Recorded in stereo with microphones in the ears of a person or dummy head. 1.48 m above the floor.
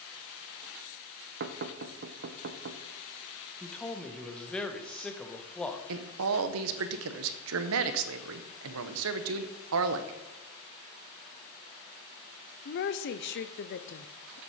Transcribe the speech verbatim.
He told me he was very sick of a flock. In all these particulars, Germanic slavery and Roman servitude are alike. Mercy, shrieked the victim.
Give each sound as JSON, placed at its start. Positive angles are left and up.
{"t": 1.4, "sound": "knocking", "side_deg": -50, "distance_m": 0.7}
{"t": 3.6, "sound": "a man speaking", "side_deg": 10, "distance_m": 1.1}
{"t": 5.9, "sound": "a man speaking", "side_deg": -75, "distance_m": 0.9}
{"t": 12.7, "sound": "a woman speaking", "side_deg": 55, "distance_m": 0.7}